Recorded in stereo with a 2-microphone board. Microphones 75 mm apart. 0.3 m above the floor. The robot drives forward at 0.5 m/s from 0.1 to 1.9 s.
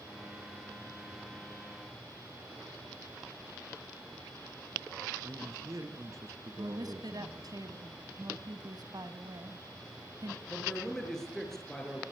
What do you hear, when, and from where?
5.2 s a man speaking: 45° right (ahead or behind), 3 m
6.6 s a woman speaking: 60° right (ahead or behind), 2 m
10.5 s a man speaking: 5° left (ahead or behind), 6.5 m